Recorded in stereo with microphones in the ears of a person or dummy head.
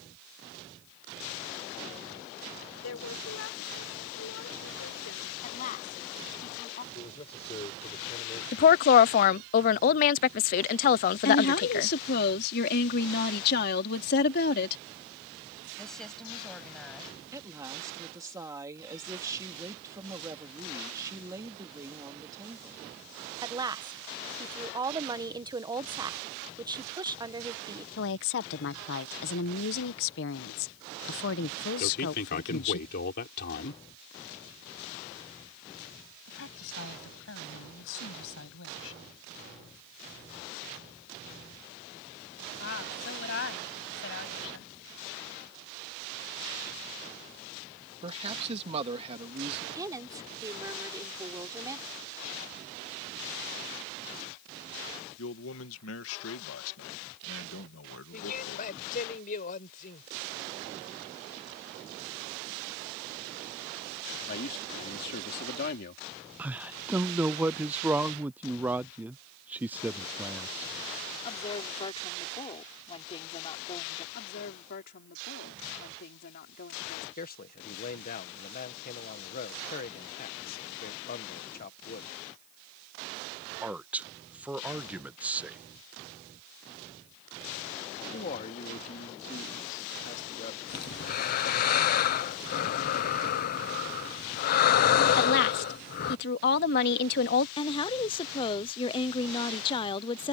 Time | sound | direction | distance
2.8 | a woman speaking | 90° left | ?
5.4 | a woman speaking | 45° left (ahead or behind) | ?
6.9 | a man speaking | 30° left (ahead or behind) | ?
8.5 | a woman speaking | 45° left (ahead or behind) | ?
11.2 | a woman speaking | 60° left (ahead or behind) | ?
15.8 | a woman speaking | 5° left (ahead or behind) | ?
17.3 | a woman speaking | 15° right (ahead or behind) | ?
23.4 | a woman speaking | 20° right (ahead or behind) | ?
28.0 | a woman speaking | 65° left (ahead or behind) | ?
31.8 | a man speaking | 55° left (ahead or behind) | ?
36.2 | a woman speaking | 75° left (ahead or behind) | ?
42.6 | a woman speaking | 65° left (ahead or behind) | ?
48.0 | a man speaking | 35° right (ahead or behind) | ?
49.8 | a woman speaking | 20° right (ahead or behind) | ?
55.2 | a man speaking | 80° left | ?
58.1 | a man speaking | 45° left (ahead or behind) | ?
64.3 | a man speaking | 55° left (ahead or behind) | ?
66.4 | a man speaking | 10° right (ahead or behind) | ?
71.2 | a woman speaking | 30° left (ahead or behind) | ?
74.1 | a woman speaking | 60° left (ahead or behind) | ?
77.2 | a man speaking | 50° left (ahead or behind) | ?
83.6 | a man speaking | 10° right (ahead or behind) | ?
88.1 | a man speaking | 45° left (ahead or behind) | ?
90.7 | breathing | 55° left (ahead or behind) | ?
95.2 | a woman speaking | 60° left (ahead or behind) | ?
97.6 | a woman speaking | 25° left (ahead or behind) | ?